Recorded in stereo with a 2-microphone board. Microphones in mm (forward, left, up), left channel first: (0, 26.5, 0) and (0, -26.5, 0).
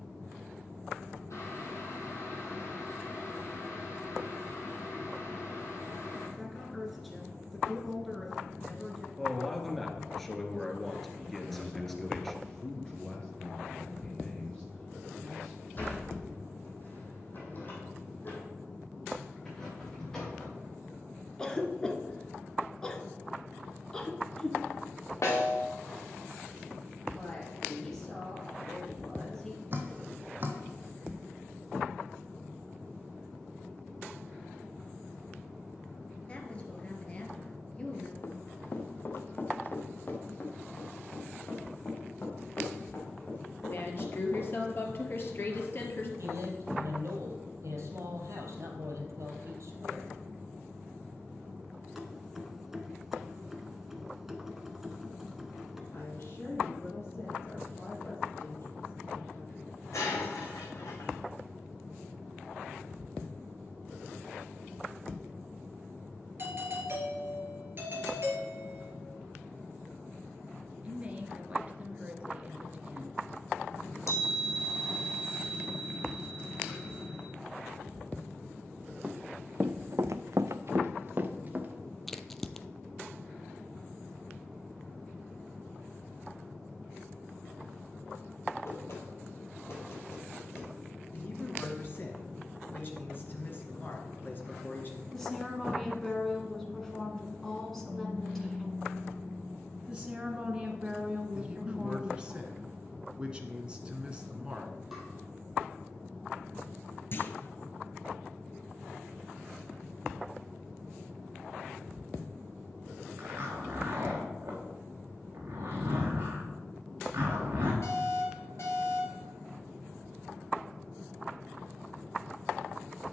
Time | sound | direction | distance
1.3 | boiling | 65° left (ahead or behind) | 3.5 m
6.4 | a woman speaking | centre (ahead or behind) | 1.7 m
9.2 | a man speaking | 5° left (ahead or behind) | 2.0 m
11.5 | a man speaking | 15° left (ahead or behind) | 1.6 m
15.8 | a sliding door | 40° left (ahead or behind) | 3.5 m
19.4 | a rattle | 10° left (ahead or behind) | 6 m
21.4 | a cough | 15° left (ahead or behind) | 1.8 m
25.2 | a snare drum | 60° left (ahead or behind) | 3.5 m
27.1 | a woman speaking | 10° left (ahead or behind) | 4.5 m
29.7 | dripping | 40° right (ahead or behind) | 1.8 m
36.3 | a woman speaking | 25° left (ahead or behind) | 2.5 m
38.2 | running footsteps | 45° left (ahead or behind) | 1.4 m
43.7 | a woman speaking | 45° left (ahead or behind) | 2.5 m
46.2 | a man speaking | 65° right (ahead or behind) | 3.5 m
52.0 | keys jangling | 5° right (ahead or behind) | 1.2 m
55.9 | a woman speaking | 55° left (ahead or behind) | 5 m
59.9 | breaking glass | 70° left (ahead or behind) | 3 m
66.4 | a doorbell | 40° right (ahead or behind) | 4 m
70.8 | a woman speaking | 25° right (ahead or behind) | 1.8 m
73.7 | a chime | 70° left (ahead or behind) | 4.5 m
79.0 | running footsteps | 15° right (ahead or behind) | 1.3 m
82.1 | a crack | 5° left (ahead or behind) | 0.5 m
88.7 | knocking | 55° left (ahead or behind) | 3.5 m
91.1 | a man speaking | 40° left (ahead or behind) | 2.5 m
95.1 | a woman speaking | 5° left (ahead or behind) | 1.4 m
97.8 | a pop | 40° left (ahead or behind) | 1.8 m
99.9 | a woman speaking | 15° right (ahead or behind) | 1.4 m
101.3 | a man speaking | 20° right (ahead or behind) | 1.4 m
104.9 | tapping | 5° right (ahead or behind) | 3.5 m
107.1 | a clunk | 45° left (ahead or behind) | 1.1 m
113.2 | a zipper | 50° right (ahead or behind) | 4 m
117.8 | an alarm | 60° left (ahead or behind) | 3 m